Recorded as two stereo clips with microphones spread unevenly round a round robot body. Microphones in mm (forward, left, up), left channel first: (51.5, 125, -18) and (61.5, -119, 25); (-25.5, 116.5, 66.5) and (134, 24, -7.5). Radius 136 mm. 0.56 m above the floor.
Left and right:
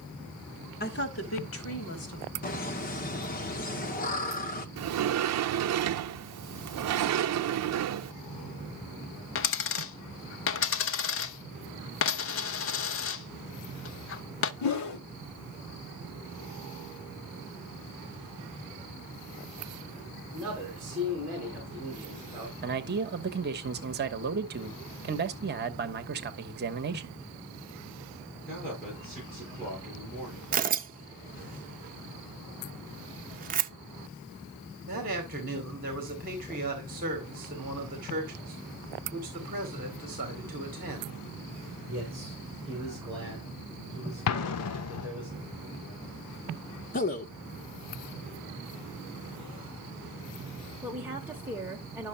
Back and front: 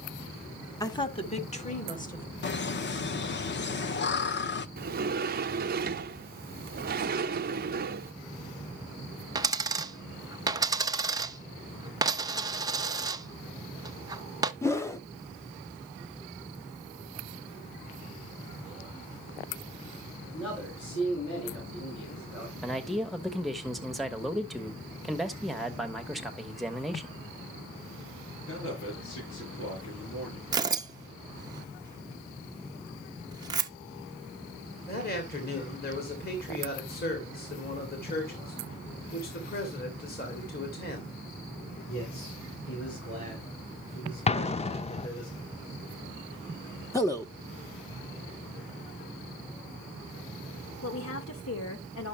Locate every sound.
0.8 s a woman speaking: 65° left, 1.7 m; by 2.3 s 100° left, 3 m
2.4 s laughter: 115° left, 0.9 m
4.8 s a sliding door: 60° right, 0.6 m
9.3 s a dropped coin: 55° left, 0.6 m
14.6 s a whoosh: 75° left, 1.0 m
20.3 s a man speaking: straight behind, 5 m
22.6 s a man speaking: 70° right, 1.2 m
28.4 s a man speaking: straight behind, 8.5 m
30.5 s tearing paper: 35° right, 0.8 m
34.9 s a man speaking: 150° right, 2.5 m
41.9 s a man speaking: 170° right, 6 m
44.3 s an explosion: 85° left, 0.6 m
46.9 s a man speaking: 60° left, 0.9 m
50.8 s a woman speaking: 175° right, 1.7 m